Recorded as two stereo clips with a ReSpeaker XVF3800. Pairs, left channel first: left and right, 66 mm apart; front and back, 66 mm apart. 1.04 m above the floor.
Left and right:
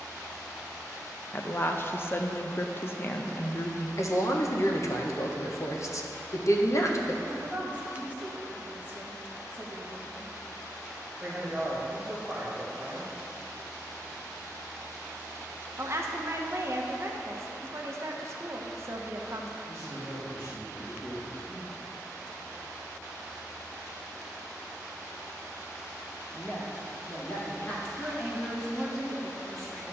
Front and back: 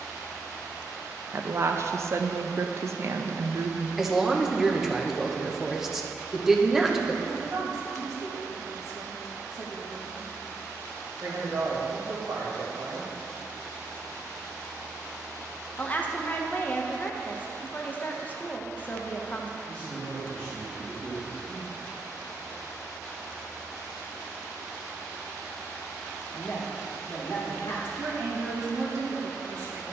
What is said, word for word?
At last she suddenly gripped his hand and drew him. As long as the Derby tribes dwelt in their forests, it did not go. The dogs seem to sleep better in this one, said the old man. Think they are. What's so quiet there, Clara? I'll ask them right away after breakfast, before they start for school, Sylvia promised. This is another procedure to do with you. No, no, nothing. Perhaps your anger is more difficult to understand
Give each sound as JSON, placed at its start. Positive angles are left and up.
{"t": 1.3, "sound": "a woman speaking", "azimuth_deg": 140, "distance_m": 0.5}
{"t": 4.0, "sound": "a man speaking", "azimuth_deg": 100, "distance_m": 0.7}
{"t": 7.2, "sound": "a woman speaking", "azimuth_deg": -160, "distance_m": 1.5}
{"t": 11.2, "sound": "a man speaking", "azimuth_deg": -165, "distance_m": 1.6}
{"t": 15.8, "sound": "a woman speaking", "azimuth_deg": -60, "distance_m": 0.8}
{"t": 19.7, "sound": "a man speaking", "azimuth_deg": 75, "distance_m": 1.8}
{"t": 26.3, "sound": "a woman speaking", "azimuth_deg": 40, "distance_m": 2.0}
{"t": 28.0, "sound": "a woman speaking", "azimuth_deg": 175, "distance_m": 0.9}